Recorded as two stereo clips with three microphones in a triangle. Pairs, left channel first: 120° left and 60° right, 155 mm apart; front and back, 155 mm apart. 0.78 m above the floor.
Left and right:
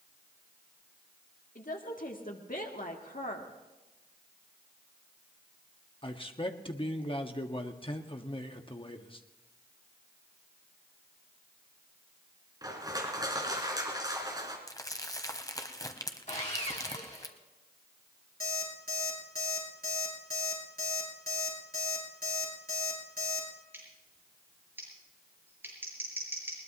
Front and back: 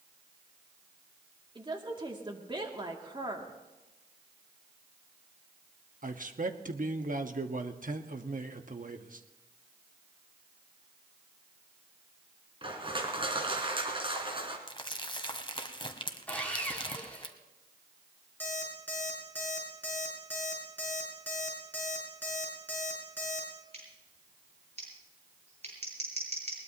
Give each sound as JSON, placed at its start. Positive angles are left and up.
{"t": 1.6, "sound": "a woman speaking", "azimuth_deg": 125, "distance_m": 1.9}
{"t": 6.0, "sound": "a man speaking", "azimuth_deg": 170, "distance_m": 1.1}
{"t": 12.6, "sound": "crushing", "azimuth_deg": -125, "distance_m": 2.5}
{"t": 14.7, "sound": "crumpling", "azimuth_deg": 55, "distance_m": 1.3}
{"t": 16.3, "sound": "sawing", "azimuth_deg": 80, "distance_m": 2.0}
{"t": 18.4, "sound": "an alarm clock", "azimuth_deg": -80, "distance_m": 6.0}
{"t": 23.7, "sound": "scissors", "azimuth_deg": -135, "distance_m": 6.5}